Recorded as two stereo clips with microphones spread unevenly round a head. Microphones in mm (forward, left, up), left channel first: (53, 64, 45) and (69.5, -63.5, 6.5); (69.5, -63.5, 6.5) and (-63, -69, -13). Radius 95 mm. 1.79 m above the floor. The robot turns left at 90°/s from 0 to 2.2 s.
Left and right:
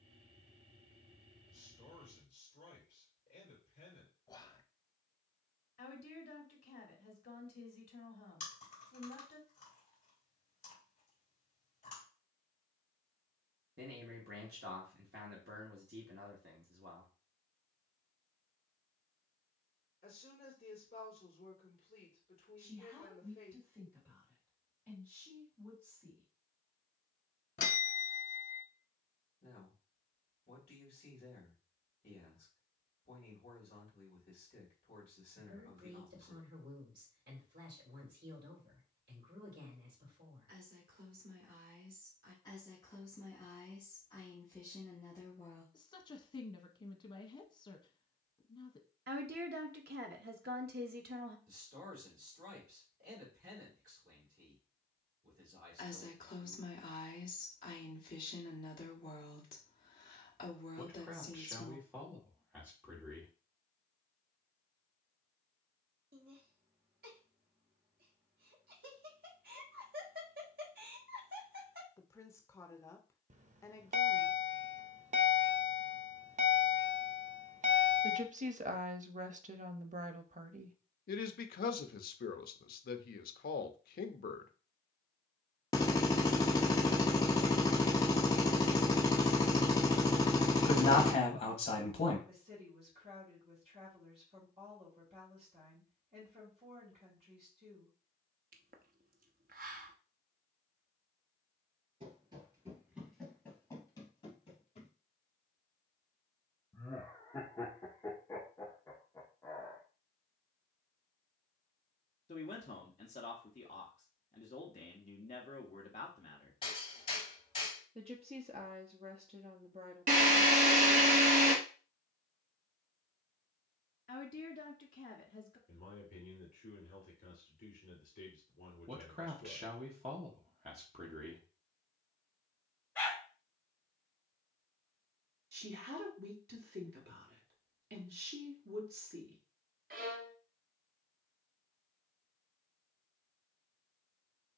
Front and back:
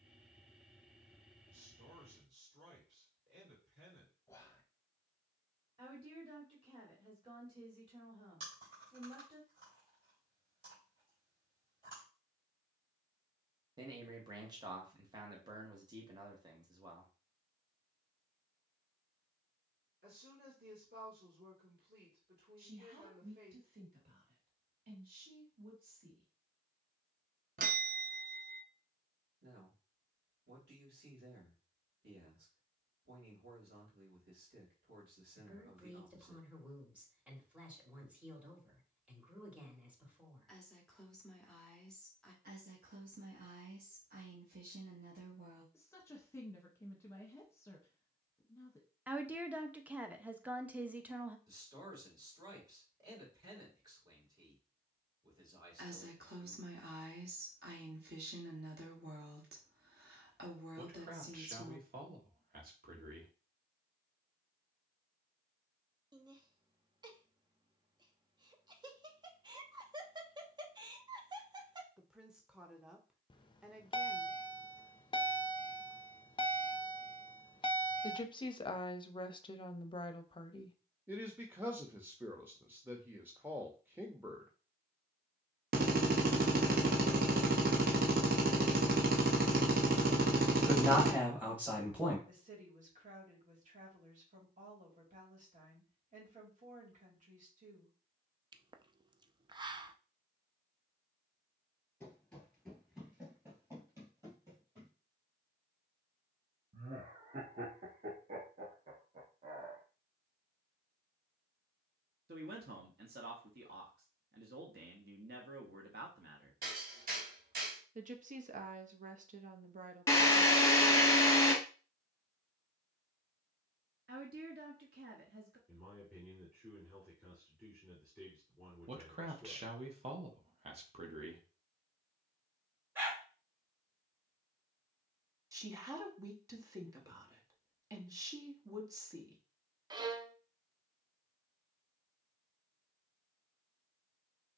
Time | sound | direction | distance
1.5 | a man speaking | 155° right | 3 m
4.3 | whispering | 65° left | 0.6 m
5.8 | a woman speaking | 110° left | 1.6 m
8.4 | chewing | 120° left | 3 m
13.8 | a man speaking | 115° right | 1.3 m
20.0 | a woman speaking | 140° left | 2.5 m
22.6 | a woman speaking | 170° right | 2.5 m
27.6 | a bell | 135° left | 0.6 m
29.4 | a man speaking | 145° left | 2.5 m
35.4 | a woman speaking | 95° right | 2.5 m
40.5 | a woman speaking | 85° right | 1.3 m
42.4 | a woman speaking | 155° left | 1.3 m
45.7 | a woman speaking | 70° left | 0.9 m
49.1 | a woman speaking | 95° right | 0.9 m
51.5 | a man speaking | 115° right | 2.5 m
55.8 | a woman speaking | 145° left | 1.3 m
60.8 | a man speaking | 165° right | 1.7 m
66.1 | laughter | 115° right | 1.3 m
72.0 | a woman speaking | 90° left | 0.6 m
73.3 | a bell | 45° right | 0.6 m
78.0 | a woman speaking | 50° right | 0.8 m
81.1 | a man speaking | 100° left | 0.6 m
85.7 | a drill | 155° left | 0.8 m
90.6 | a man speaking | 95° left | 1.3 m
92.3 | a woman speaking | 145° right | 2.5 m
98.5 | a pop | 120° right | 0.5 m
102.0 | running footsteps | 50° right | 2 m
106.7 | laughter | 150° left | 0.8 m
112.3 | a man speaking | 145° left | 1.0 m
116.6 | hammering | 150° left | 3.5 m
118.0 | a woman speaking | 150° right | 0.9 m
120.1 | a drill | 65° right | 2 m
124.1 | a woman speaking | 140° left | 1.1 m
125.7 | a man speaking | 100° left | 2.5 m
128.9 | a man speaking | 150° right | 0.9 m
132.9 | a dog barking | 105° left | 1.5 m
135.5 | a woman speaking | 110° right | 1.5 m
139.9 | a violin | 120° right | 0.5 m